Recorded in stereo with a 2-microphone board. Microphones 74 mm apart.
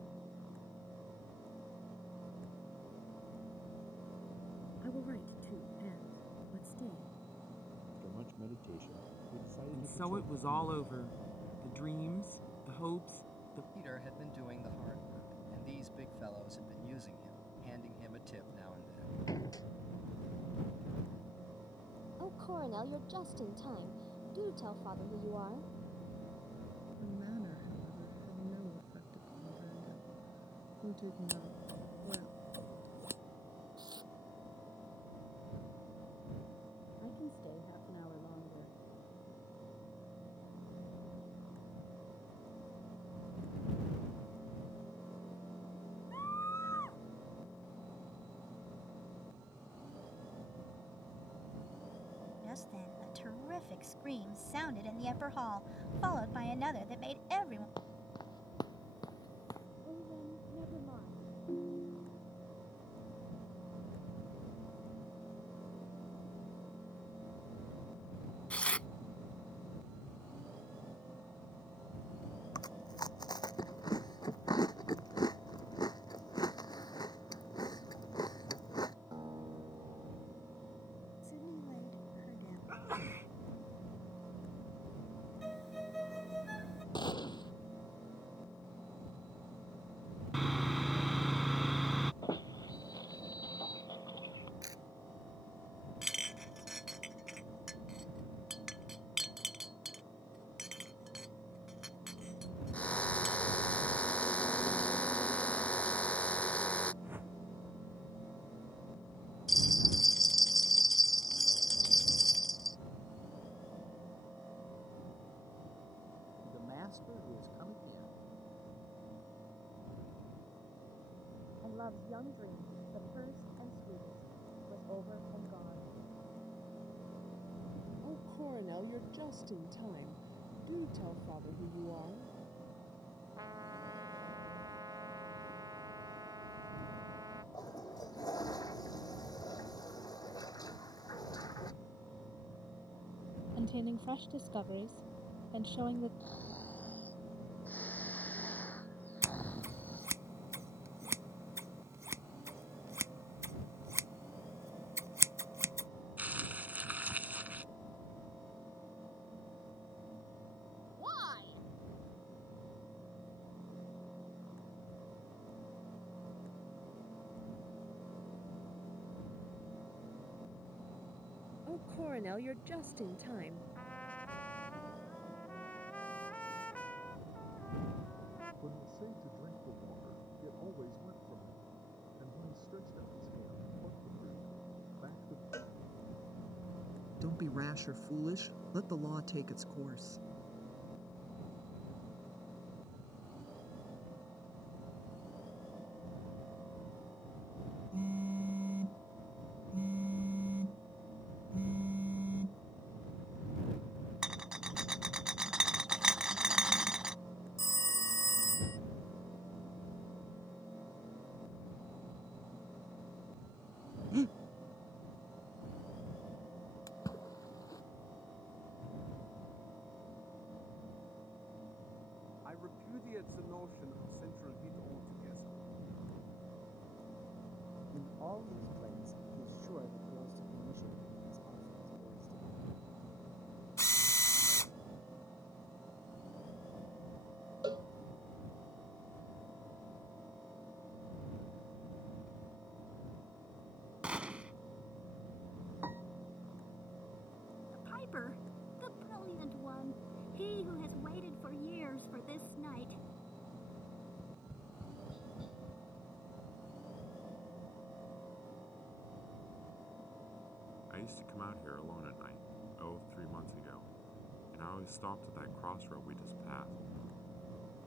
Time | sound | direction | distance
4.8 | a woman speaking | 30° left (ahead or behind) | ?
7.9 | a man speaking | 35° right (ahead or behind) | ?
9.7 | a woman speaking | 30° left (ahead or behind) | ?
13.8 | a man speaking | 5° right (ahead or behind) | ?
19.3 | a door slam | 55° left (ahead or behind) | ?
22.2 | a woman speaking | 65° right (ahead or behind) | ?
27.0 | a woman speaking | 65° right (ahead or behind) | ?
31.3 | scissors | 35° right (ahead or behind) | ?
33.8 | tearing paper | 70° right (ahead or behind) | ?
37.0 | a woman speaking | 75° left (ahead or behind) | ?
46.1 | a scream | 35° left (ahead or behind) | ?
52.4 | a woman speaking | 5° right (ahead or behind) | ?
57.8 | footsteps | 80° left | ?
59.9 | a woman speaking | 30° right (ahead or behind) | ?
61.5 | a ringtone | 30° left (ahead or behind) | ?
68.5 | tearing paper | 20° left (ahead or behind) | ?
72.5 | chewing | 65° left (ahead or behind) | ?
79.1 | a guitar | 65° right (ahead or behind) | ?
81.2 | a woman speaking | 45° left (ahead or behind) | ?
82.7 | a sneeze | 35° right (ahead or behind) | ?
85.4 | a violin | centre (ahead or behind) | ?
87.0 | a gunshot | 80° left | ?
90.3 | sawing | centre (ahead or behind) | ?
92.2 | a squeak | 60° left (ahead or behind) | ?
94.6 | a camera shutter | 55° right (ahead or behind) | ?
96.0 | a clink | 5° right (ahead or behind) | ?
102.7 | a drill | 20° left (ahead or behind) | ?
107.0 | a whoosh | 30° right (ahead or behind) | ?
109.5 | a bell | 5° left (ahead or behind) | ?
116.4 | a man speaking | 45° right (ahead or behind) | ?
121.6 | a woman speaking | 70° right (ahead or behind) | ?
128.0 | a woman speaking | 65° right (ahead or behind) | ?
133.4 | a trumpet | 55° right (ahead or behind) | ?
137.5 | a toilet flushing | 60° left (ahead or behind) | ?
143.6 | a woman speaking | 80° right | ?
146.2 | snoring | 25° left (ahead or behind) | ?
149.2 | scissors | 40° right (ahead or behind) | ?
156.2 | crumpling | 25° right (ahead or behind) | ?
161.0 | a shout | 60° right (ahead or behind) | ?
171.7 | a woman speaking | 25° right (ahead or behind) | ?
173.8 | a trumpet | 20° left (ahead or behind) | ?
178.6 | a man speaking | 75° right (ahead or behind) | ?
185.5 | a cowbell | 40° left (ahead or behind) | ?
187.2 | a woman speaking | 50° right (ahead or behind) | ?
197.9 | a phone buzzing | 25° right (ahead or behind) | ?
204.2 | a rattle | 10° right (ahead or behind) | ?
207.6 | a phone ringing | 45° left (ahead or behind) | ?
214.1 | breathing | 55° right (ahead or behind) | ?
216.9 | a splash | 55° left (ahead or behind) | ?
222.4 | a man speaking | 25° right (ahead or behind) | ?
227.9 | a man speaking | 40° right (ahead or behind) | ?
233.8 | a drill | 45° left (ahead or behind) | ?
237.6 | a cowbell | 70° right (ahead or behind) | ?
244.0 | a gunshot | 15° right (ahead or behind) | ?
245.8 | a piano | 30° right (ahead or behind) | ?
247.7 | a woman speaking | 25° left (ahead or behind) | ?
254.1 | tapping | 10° right (ahead or behind) | ?
260.9 | a man speaking | 35° left (ahead or behind) | ?